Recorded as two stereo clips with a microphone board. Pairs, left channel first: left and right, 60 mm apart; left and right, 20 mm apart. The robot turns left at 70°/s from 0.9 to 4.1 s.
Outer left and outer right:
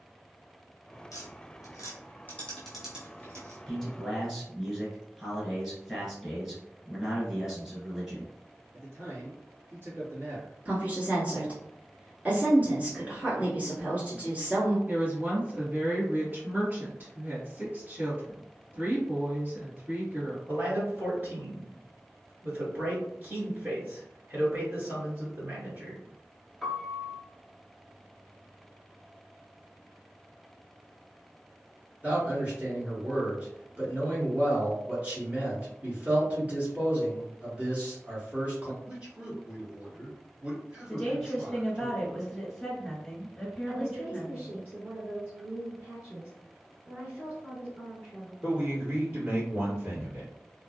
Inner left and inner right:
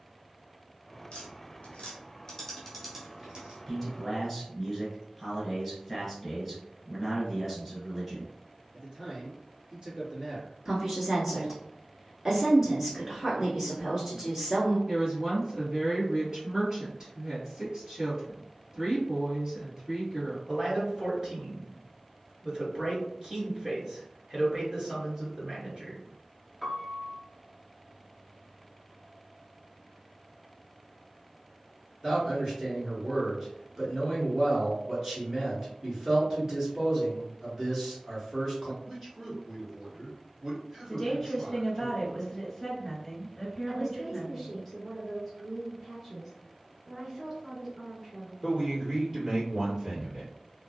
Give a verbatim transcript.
Painted glass, music, holidays, fast days were not of the essence of religion. Confucius answered, "A sentence could hardly be supposed to do so." There was once a very rich merchant who had six children, three boys and three girls. A lad of fourteen, with a bright, keen face, had obeyed the summons of the manager. Without understanding her words, but knowing well what she meant, we fell to disposing of this our first class. Which group, we have wondered, would ever The dangerous thing about it was that it said nothing and apparently did nothing. I was tracing the shapes of one of those green patches when I felt Father's arm tremble. But we agreed to make one thing of it.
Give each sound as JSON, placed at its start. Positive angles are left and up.
{"t": 1.1, "sound": "tapping", "side_deg": 65, "distance_m": 1.2}
{"t": 3.7, "sound": "a man speaking", "azimuth_deg": 20, "distance_m": 1.4}
{"t": 8.7, "sound": "a man speaking", "side_deg": -40, "distance_m": 1.9}
{"t": 10.7, "sound": "a woman speaking", "side_deg": -25, "distance_m": 1.4}
{"t": 14.9, "sound": "a woman speaking", "side_deg": -30, "distance_m": 1.7}
{"t": 20.5, "sound": "a man speaking", "side_deg": -35, "distance_m": 1.4}
{"t": 26.6, "sound": "a piano", "side_deg": 0, "distance_m": 0.7}
{"t": 32.0, "sound": "a man speaking", "side_deg": -25, "distance_m": 1.4}
{"t": 38.8, "sound": "a man speaking", "side_deg": -20, "distance_m": 1.2}
{"t": 40.9, "sound": "a woman speaking", "side_deg": 5, "distance_m": 1.1}
{"t": 43.7, "sound": "a woman speaking", "side_deg": -25, "distance_m": 1.9}
{"t": 48.4, "sound": "a man speaking", "side_deg": -35, "distance_m": 2.0}